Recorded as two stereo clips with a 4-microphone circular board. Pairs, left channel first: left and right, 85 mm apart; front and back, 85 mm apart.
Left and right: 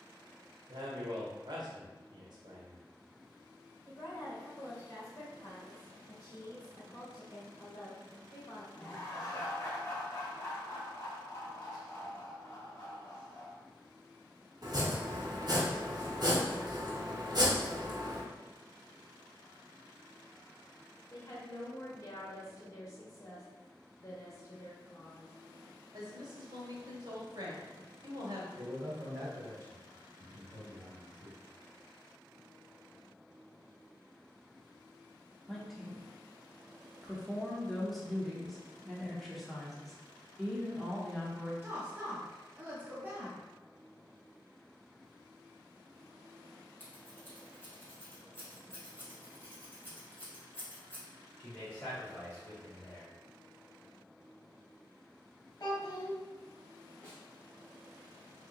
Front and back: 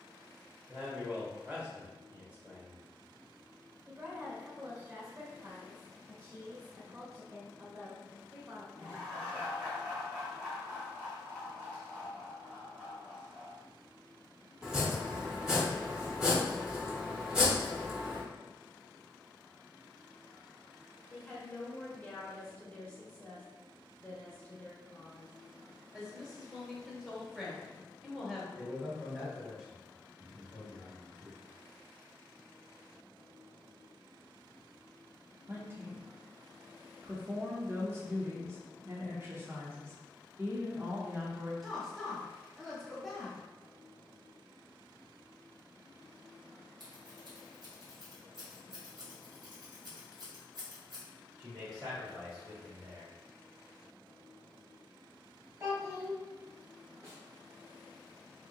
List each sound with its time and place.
0.7 s a man speaking: 110° right, 1.6 m
3.9 s a woman speaking: 125° left, 1.6 m
8.8 s laughter: 115° left, 1.0 m
14.6 s chopping: 100° right, 1.1 m
21.1 s a woman speaking: 65° left, 1.0 m
25.9 s a woman speaking: 100° right, 1.5 m
28.6 s a man speaking: 100° right, 1.9 m
35.5 s a woman speaking: straight behind, 0.8 m
41.6 s a woman speaking: 90° right, 1.0 m
46.8 s scissors: 155° left, 1.8 m
51.4 s a man speaking: 155° left, 1.9 m
55.6 s a child speaking: 125° left, 1.6 m
57.0 s a snare drum: 150° left, 1.8 m